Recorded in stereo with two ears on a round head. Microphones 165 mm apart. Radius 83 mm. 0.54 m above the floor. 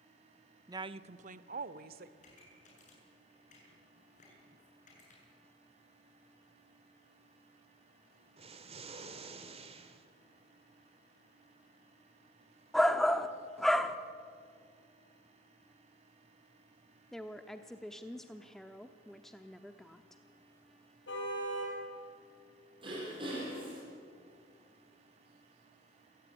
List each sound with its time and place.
0.7 s a woman speaking: 20° right (ahead or behind), 0.6 m; by 2.1 s 60° right (ahead or behind), 1.6 m
2.2 s a pop: 45° left (ahead or behind), 8 m
8.4 s an explosion: 35° right (ahead or behind), 2.0 m
12.7 s a shout: centre (ahead or behind), 1.2 m
17.1 s a woman speaking: centre (ahead or behind), 0.8 m
21.1 s a car horn: 80° left, 6.5 m
22.8 s throat clearing: 30° right (ahead or behind), 8.5 m